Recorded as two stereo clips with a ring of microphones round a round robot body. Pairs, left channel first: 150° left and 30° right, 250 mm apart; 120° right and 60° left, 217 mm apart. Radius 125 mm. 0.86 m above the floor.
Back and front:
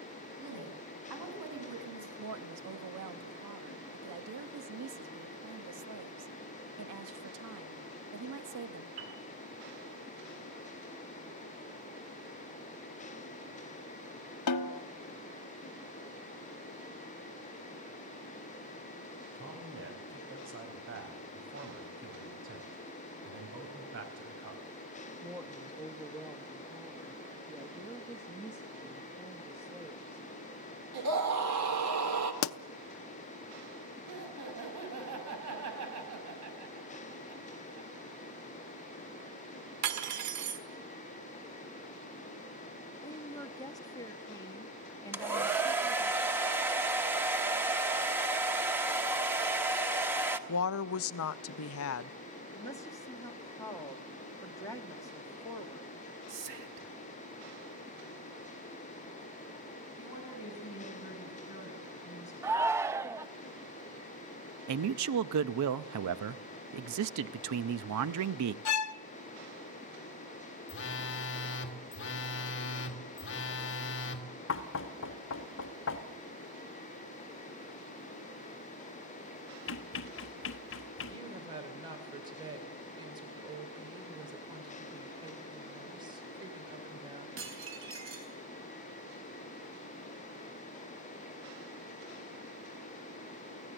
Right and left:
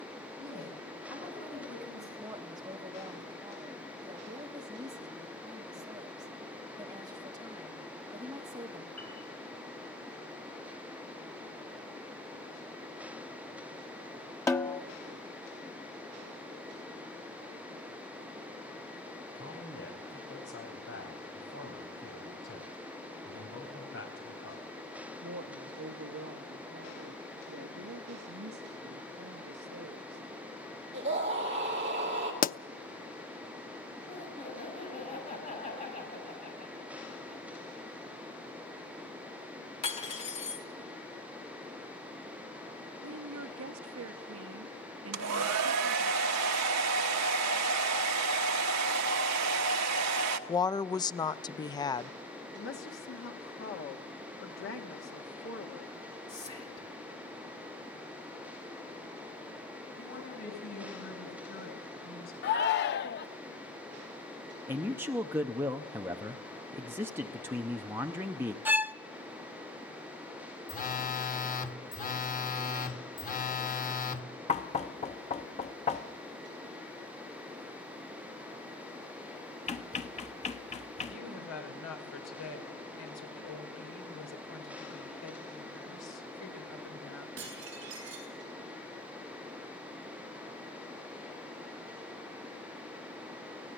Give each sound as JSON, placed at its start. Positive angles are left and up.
{"t": 0.4, "sound": "a woman speaking", "azimuth_deg": -30, "distance_m": 8.5}
{"t": 2.2, "sound": "a woman speaking", "azimuth_deg": -15, "distance_m": 1.2}
{"t": 9.0, "sound": "a piano", "azimuth_deg": -35, "distance_m": 6.5}
{"t": 14.5, "sound": "a snare drum", "azimuth_deg": 165, "distance_m": 1.5}
{"t": 19.4, "sound": "a man speaking", "azimuth_deg": -75, "distance_m": 4.0}
{"t": 25.2, "sound": "a woman speaking", "azimuth_deg": 50, "distance_m": 1.2}
{"t": 30.9, "sound": "a scream", "azimuth_deg": -5, "distance_m": 3.5}
{"t": 32.4, "sound": "a pop", "azimuth_deg": -175, "distance_m": 0.6}
{"t": 34.1, "sound": "laughter", "azimuth_deg": -50, "distance_m": 5.0}
{"t": 39.8, "sound": "cutlery clinking", "azimuth_deg": -50, "distance_m": 1.4}
{"t": 43.0, "sound": "a woman speaking", "azimuth_deg": 75, "distance_m": 0.9}
{"t": 45.1, "sound": "a hair dryer", "azimuth_deg": 50, "distance_m": 1.1}
{"t": 50.5, "sound": "a woman speaking", "azimuth_deg": 170, "distance_m": 0.6}
{"t": 52.5, "sound": "a woman speaking", "azimuth_deg": -135, "distance_m": 2.0}
{"t": 56.3, "sound": "whispering", "azimuth_deg": -50, "distance_m": 2.5}
{"t": 60.0, "sound": "a woman speaking", "azimuth_deg": -145, "distance_m": 9.0}
{"t": 62.4, "sound": "a shout", "azimuth_deg": -105, "distance_m": 0.8}
{"t": 64.7, "sound": "a man speaking", "azimuth_deg": -20, "distance_m": 0.7}
{"t": 68.7, "sound": "a violin", "azimuth_deg": 140, "distance_m": 0.7}
{"t": 70.7, "sound": "a phone buzzing", "azimuth_deg": -170, "distance_m": 1.4}
{"t": 74.5, "sound": "knocking", "azimuth_deg": -175, "distance_m": 1.1}
{"t": 81.1, "sound": "a woman speaking", "azimuth_deg": -105, "distance_m": 4.5}
{"t": 87.4, "sound": "dishes clattering", "azimuth_deg": 15, "distance_m": 7.0}